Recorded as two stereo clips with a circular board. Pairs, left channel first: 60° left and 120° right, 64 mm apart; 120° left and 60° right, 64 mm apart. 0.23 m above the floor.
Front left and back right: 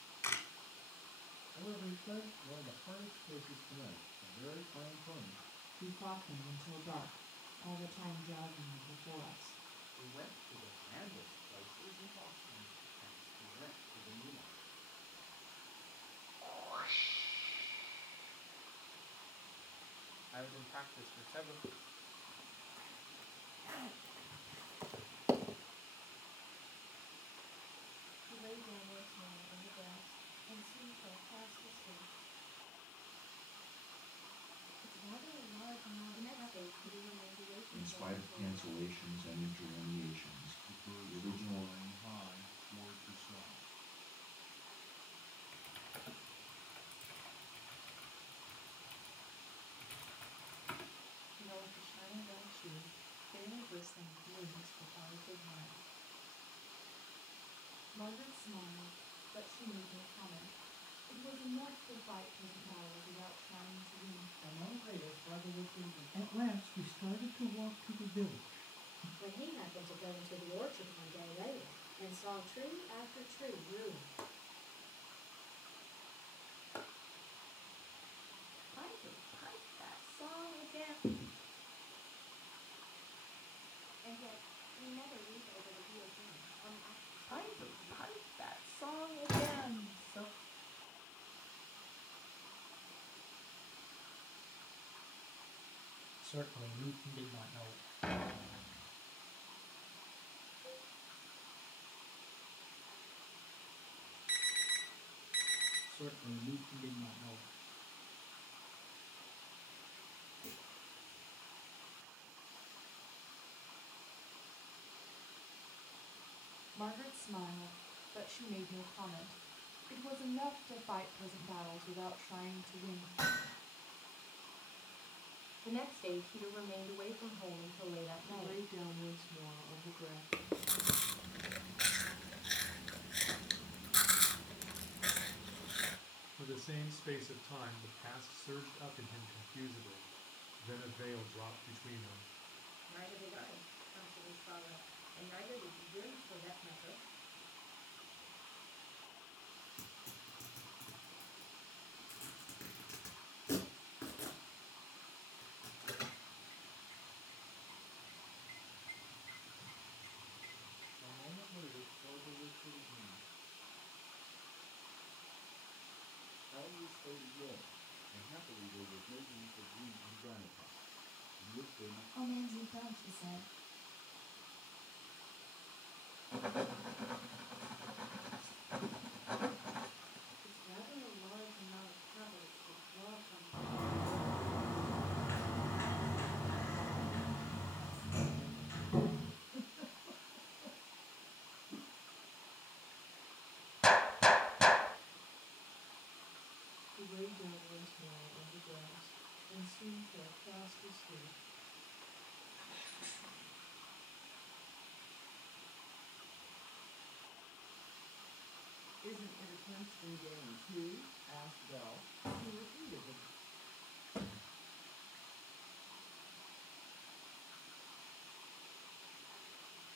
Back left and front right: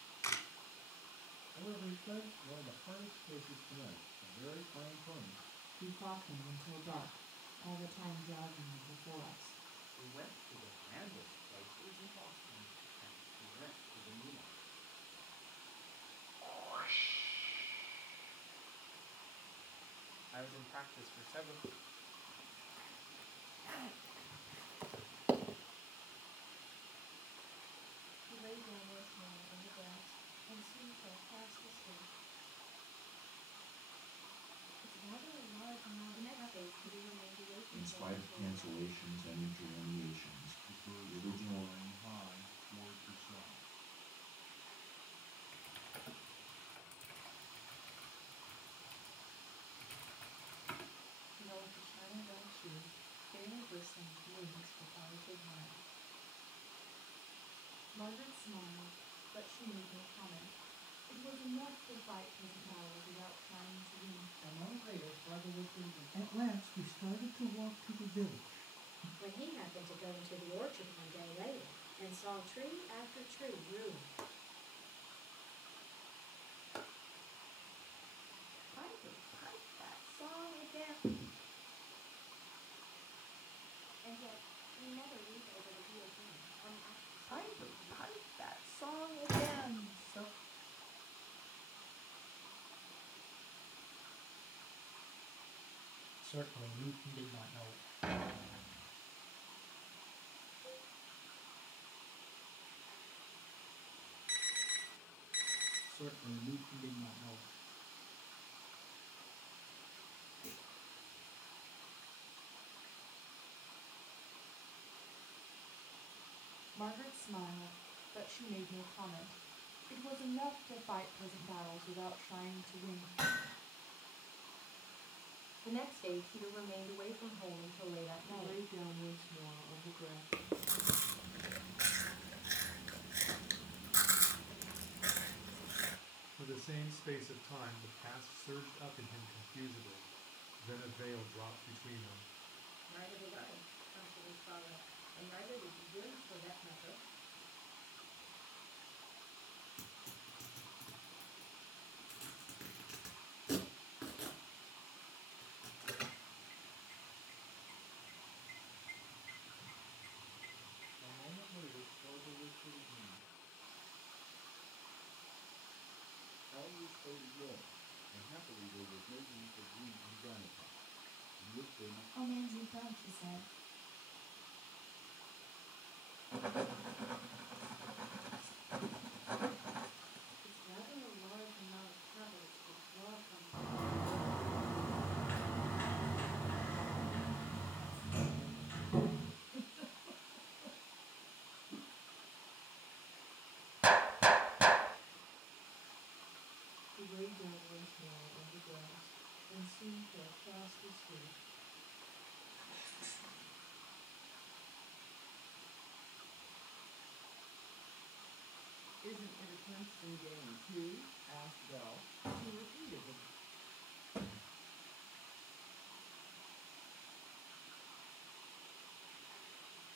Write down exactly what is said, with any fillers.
However, he fled one of the hardest places tonight, a very fine pony. We fought him until dark, all the time jogging before us. We went to the grandest places in Boston, and we went to the new one. I was in practice for several. He lay down once more on the grass and soon fell fast asleep. It's rather a large amount of next phase to be remained in spite of cancellations and interlineations. The birds were soaring high toward the sky. Below the shining brown shoe, fairly glistening wings for powerful miles. Margaret smiled, but she made no comment. It was enough to fight for the power without trying to win. And one greater farther within him. At last he started to walk to the village. When he happened to go into the orchard one day later, and saw tree after tree ruined. I could pipe that song again. And yet, we never read over the real thing. Um, I could pipe that song again. So. Certainly, Newton did not know it. Certainly, Newton did not know it. Margaret smiled, but she made no comment. It was enough to fight present battles without trying to win. The next day, Peter remained away from home until late at night. He lay down once more on the grass. For the same space of time, the past surged up in him confusedly. Then a veil dropped between them. Neither did I, answered his father, and neither did you, for that matter. And happily there was no need for Green and Jonathan. And with them, oh, Man's done, she said. It's rather a large amount of tablets to draw from. He lay down once more on the grass and soon fell fast asleep. Isn't it a Princeton game, too? asked Belle. He repeated it.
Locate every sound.
0.2 s a camera shutter: 95° left, 0.7 m
1.6 s a man speaking: 5° right, 3 m
5.8 s a woman speaking: 5° right, 4 m
10.0 s a man speaking: 20° left, 4 m
16.4 s a whoosh: 105° right, 2.0 m
20.3 s a man speaking: 15° left, 1.1 m
21.6 s a zipper: 110° right, 0.7 m
28.3 s a woman speaking: 10° left, 1.7 m
34.8 s a woman speaking: 30° left, 4.5 m
36.1 s a woman speaking: 10° left, 2.0 m
37.7 s a man speaking: 50° right, 2 m
40.6 s a man speaking: 25° right, 1.3 m
45.5 s typing on a keyboard: 95° left, 1.2 m
51.4 s a woman speaking: 115° left, 1.0 m
57.9 s a woman speaking: 35° left, 3 m
64.4 s a man speaking: 15° left, 4 m
66.1 s a man speaking: 70° right, 1.4 m
69.2 s a woman speaking: 30° left, 3 m
74.2 s chopping: 35° left, 1.4 m
78.7 s a woman speaking: 30° right, 1.6 m
81.0 s a thud: 60° left, 1.0 m
84.0 s a woman speaking: 95° left, 1.1 m
87.3 s a woman speaking: 70° left, 1.0 m
89.2 s an explosion: 15° right, 3 m
96.2 s a man speaking: 175° left, 1.1 m
98.0 s dishes clattering: 5° right, 0.7 m
100.6 s a cowbell: 90° right, 2.5 m
104.3 s an alarm: 70° right, 1.9 m
105.9 s a man speaking: 75° right, 2.5 m
110.4 s a clunk: 15° left, 4.5 m
116.8 s a woman speaking: 165° left, 1.0 m
123.2 s hammering: 25° left, 5 m
125.7 s a woman speaking: 105° left, 1.0 m
128.3 s a woman speaking: 20° right, 1.7 m
130.3 s chewing: 20° right, 0.6 m
136.4 s a man speaking: 40° right, 2.0 m
142.9 s a woman speaking: 85° right, 3 m
149.8 s tearing paper: 20° left, 2.5 m
155.8 s an alarm: 45° left, 4 m
161.0 s a man speaking: 35° left, 4 m
166.5 s a man speaking: 30° left, 3.5 m
172.2 s a woman speaking: 20° left, 5 m
176.3 s writing: 80° right, 0.8 m
180.4 s a woman speaking: 10° right, 3 m
183.5 s a sliding door: 75° left, 1.6 m
189.4 s a giggle: 40° left, 2.5 m
191.7 s a whoosh: 165° right, 0.9 m
193.8 s a gunshot: 10° right, 0.6 m
197.0 s a woman speaking: 15° right, 3 m
202.5 s a sneeze: 70° right, 1.6 m
209.0 s a woman speaking: 10° left, 3 m
212.2 s a door slam: 5° left, 4 m
214.2 s a thud: 5° right, 3 m